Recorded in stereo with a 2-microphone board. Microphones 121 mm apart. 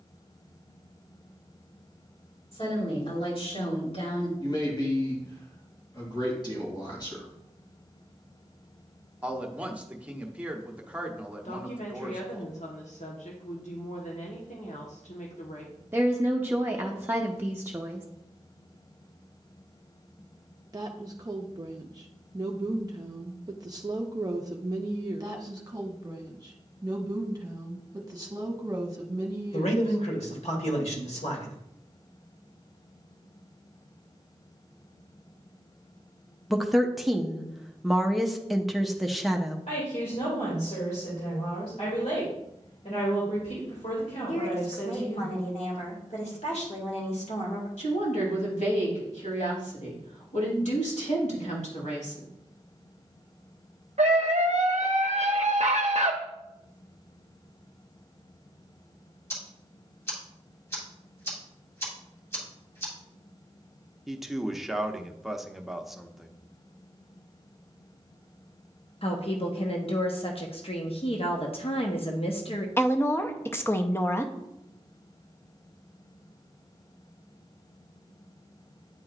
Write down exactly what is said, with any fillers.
Suddenly, a light shone down. You may be a great deal wiser. All at once the king appeared with the cardinal at one of the Documentary doors of the. evidence on this subject would do more than anything else to make the right. There is no joy outside of these joys. That was Cold Branch. No boomtown, but the slow growth of many years. That was Cold Branch. No boomtown, but the slow growth of many years. The rate of increase of population is slackening. Book thirteen. Marius enters the shadow. I accuse no one, sir, said Danglars. I relate, and I will repeat before the count what I have said to you. Here is great plenty of amber, but especially when any storm or... She wondered with a vague curiosity what induced him to come to the races. He too was shouting and fussing about something. How people can endure such extreme heat all the time is a mystery. Eleanor, exclaimed Nora.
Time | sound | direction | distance
2.5 | a woman speaking | 55° left (ahead or behind) | 3.5 m
4.4 | a man speaking | 35° left (ahead or behind) | 2.5 m
9.2 | a man speaking | 10° right (ahead or behind) | 0.9 m
11.4 | a woman speaking | 80° left | 1.1 m
15.9 | a woman speaking | 15° right (ahead or behind) | 0.6 m
20.7 | a woman speaking | 35° right (ahead or behind) | 0.5 m
25.2 | a woman speaking | 30° right (ahead or behind) | 1.2 m
29.5 | a man speaking | 65° left (ahead or behind) | 1.6 m
36.5 | a woman speaking | centre (ahead or behind) | 0.6 m
39.7 | a woman speaking | 70° left (ahead or behind) | 2 m
44.3 | a woman speaking | 70° left (ahead or behind) | 1.8 m
47.8 | a woman speaking | 90° left | 3 m
54.0 | a scream | 65° right (ahead or behind) | 0.6 m
59.3 | ticking | 20° left (ahead or behind) | 2.0 m
64.1 | a man speaking | 5° right (ahead or behind) | 0.6 m
69.0 | a woman speaking | 55° left (ahead or behind) | 0.8 m
72.8 | a woman speaking | 20° left (ahead or behind) | 0.6 m